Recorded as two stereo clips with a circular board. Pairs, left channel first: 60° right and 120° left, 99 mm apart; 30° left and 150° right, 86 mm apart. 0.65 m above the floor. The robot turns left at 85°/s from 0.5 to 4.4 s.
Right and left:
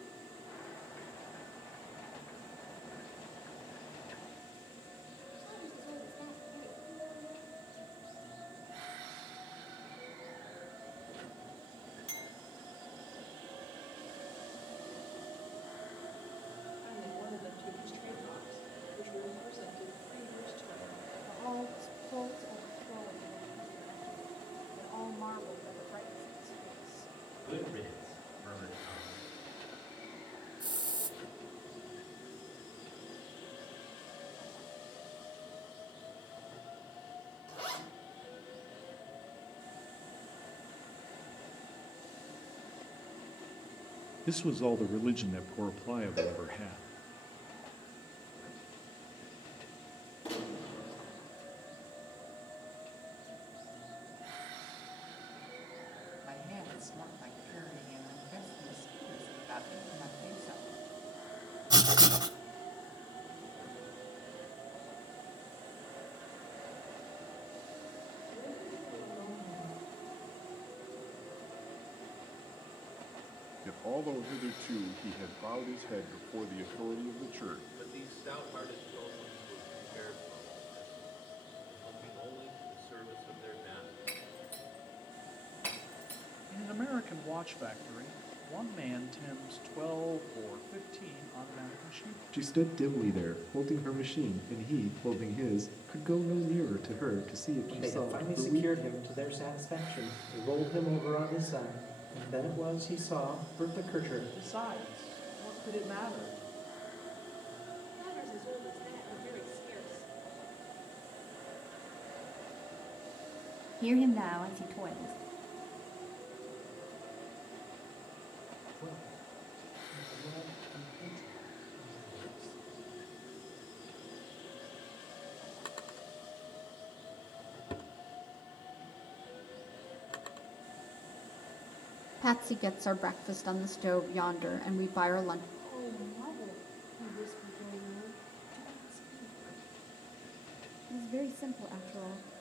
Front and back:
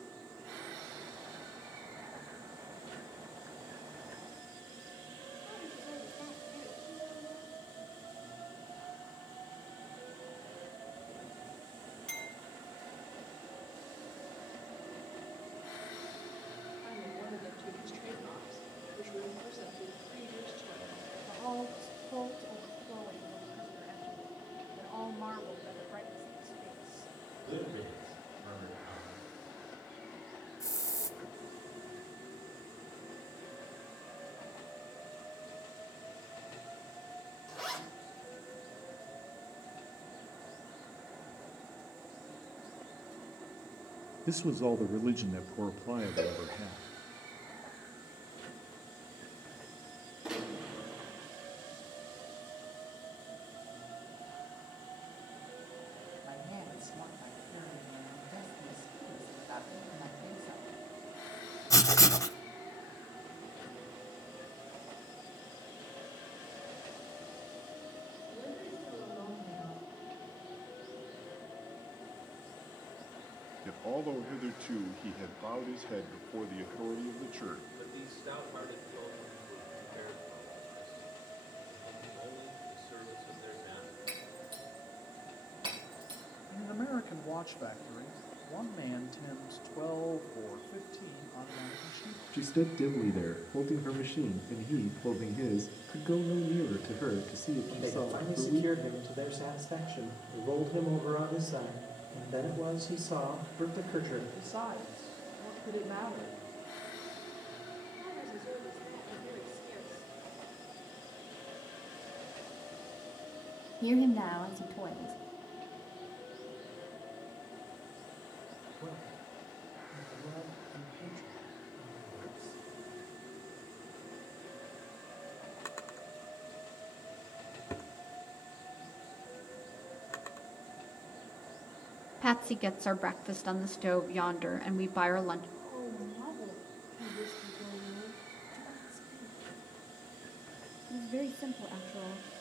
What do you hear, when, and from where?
5.4 s a woman speaking: 40° right, 6.5 m
6.8 s a child speaking: 140° right, 7 m
12.1 s a clink: 50° right, 6.5 m
16.8 s a woman speaking: 65° right, 6.5 m
21.3 s a woman speaking: 80° right, 1.1 m
27.4 s a man speaking: 125° right, 8.5 m
30.6 s a hiss: 85° left, 0.7 m
37.5 s a zipper: 55° right, 3 m
44.3 s a man speaking: 140° right, 0.6 m
46.2 s a cowbell: 175° right, 1.7 m
50.2 s a gunshot: 70° right, 6 m
56.2 s a woman speaking: 150° right, 4.5 m
61.7 s writing: 80° left, 0.7 m
68.3 s a woman speaking: 55° right, 7 m
73.7 s a man speaking: 160° left, 0.6 m
77.8 s a man speaking: 130° right, 3 m
84.1 s breaking glass: 130° right, 4.5 m
86.5 s a man speaking: 40° left, 0.8 m
92.3 s a man speaking: 45° left, 1.2 m
97.7 s a man speaking: 125° right, 5.5 m
104.3 s a woman speaking: 155° right, 2.5 m
108.0 s a woman speaking: 145° right, 3 m
113.8 s a woman speaking: 45° left, 0.9 m
118.8 s a man speaking: 90° right, 3 m
125.7 s a drawer: 25° right, 0.6 m
132.2 s a woman speaking: 45° right, 0.6 m
135.6 s a woman speaking: 105° right, 2.5 m
140.9 s a woman speaking: 150° left, 0.8 m